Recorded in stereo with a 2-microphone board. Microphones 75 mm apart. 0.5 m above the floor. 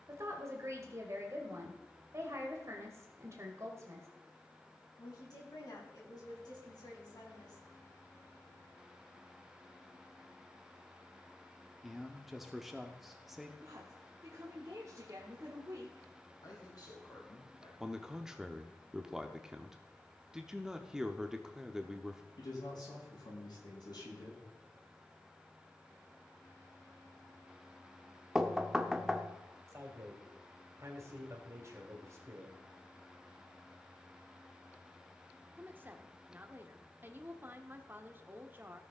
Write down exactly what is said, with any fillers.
The thought was agreed to be a very good one. They hired a furnace and turned goldsmith. When he did bring up, it was with disconcerting suddenness. And, just for shocks, say what? Become engaged again within a week? I think so, Cardinal. On the contrary, replied the Count. Did you not hear her declare that we were... He does not suffer from these things as she did. Sidebreak. Primacy of nature over spirit. Come at seven, not later, and you will find my father's old jar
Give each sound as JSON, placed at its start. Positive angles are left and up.
{"t": 0.1, "sound": "a woman speaking", "side_deg": -40, "distance_m": 2.0}
{"t": 5.0, "sound": "a woman speaking", "side_deg": 65, "distance_m": 3.5}
{"t": 11.8, "sound": "a man speaking", "side_deg": -5, "distance_m": 0.8}
{"t": 13.6, "sound": "a woman speaking", "side_deg": -45, "distance_m": 1.7}
{"t": 16.4, "sound": "a man speaking", "side_deg": 60, "distance_m": 3.0}
{"t": 17.8, "sound": "a man speaking", "side_deg": -10, "distance_m": 0.7}
{"t": 22.4, "sound": "a man speaking", "side_deg": 75, "distance_m": 5.0}
{"t": 28.4, "sound": "knocking", "side_deg": -5, "distance_m": 0.8}
{"t": 29.7, "sound": "a man speaking", "side_deg": -40, "distance_m": 2.0}
{"t": 35.6, "sound": "a woman speaking", "side_deg": -30, "distance_m": 1.0}